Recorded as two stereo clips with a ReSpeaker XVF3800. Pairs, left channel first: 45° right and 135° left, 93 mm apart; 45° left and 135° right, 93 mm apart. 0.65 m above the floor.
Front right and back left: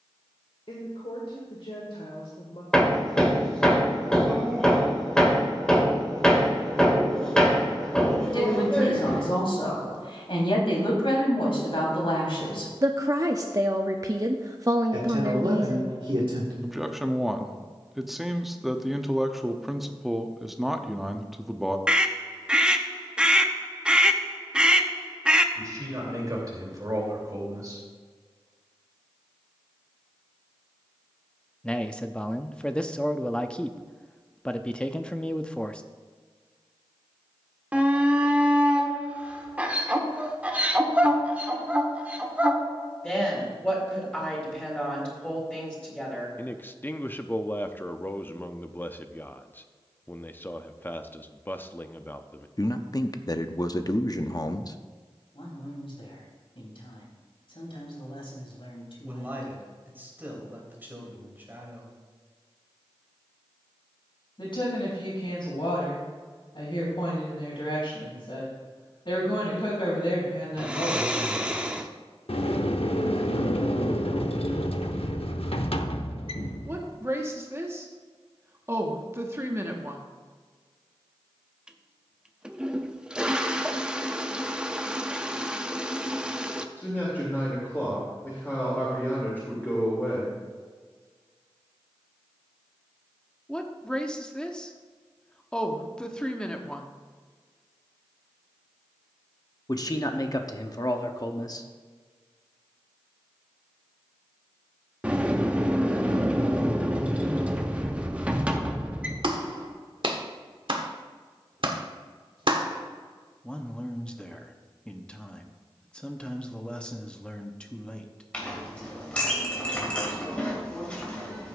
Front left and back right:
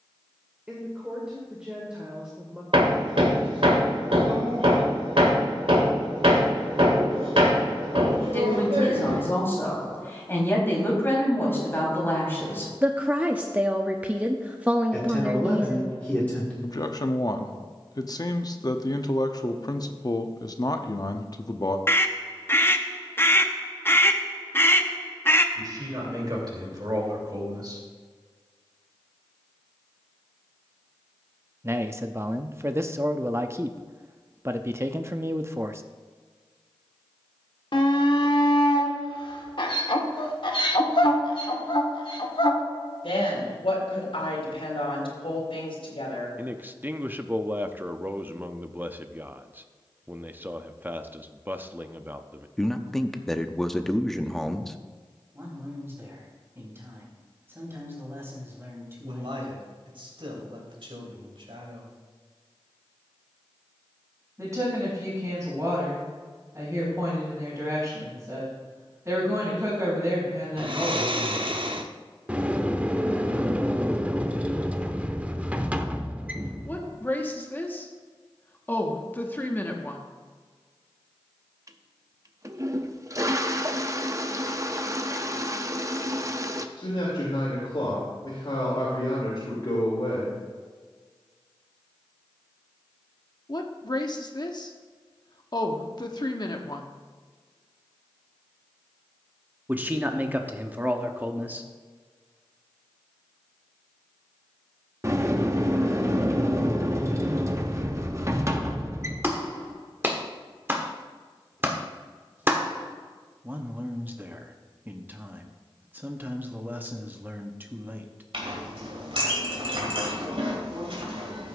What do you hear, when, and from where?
0.7 s a woman speaking: 55° right, 2.0 m
2.7 s hammering: 130° right, 2.5 m
8.3 s a woman speaking: 20° right, 4 m
12.8 s a woman speaking: 160° left, 0.6 m
14.9 s a man speaking: 115° left, 1.7 m
16.6 s a man speaking: 45° left, 0.8 m
21.9 s a scream: 65° left, 0.8 m
25.6 s a man speaking: 175° right, 3 m
31.6 s a man speaking: 115° right, 0.6 m
37.7 s a shout: 60° left, 1.7 m
43.0 s a woman speaking: 30° left, 4 m
46.4 s a man speaking: 90° right, 0.6 m
52.6 s a man speaking: 40° right, 0.6 m
55.3 s a man speaking: 70° right, 3.5 m
59.0 s a man speaking: 155° right, 3 m
64.4 s a woman speaking: 75° right, 4.5 m
70.6 s snoring: 150° right, 0.7 m
72.3 s a sliding door: 60° right, 0.7 m
76.7 s a woman speaking: 95° left, 1.3 m
81.7 s a toilet flushing: 155° right, 0.6 m
86.8 s a man speaking: 20° left, 2.5 m
93.5 s a woman speaking: 30° left, 1.1 m
99.7 s a man speaking: 70° right, 0.9 m
105.0 s a sliding door: 160° right, 0.9 m
109.2 s a clap: 160° left, 1.3 m
113.4 s a man speaking: 105° right, 0.9 m
118.3 s a clink: 125° right, 2.5 m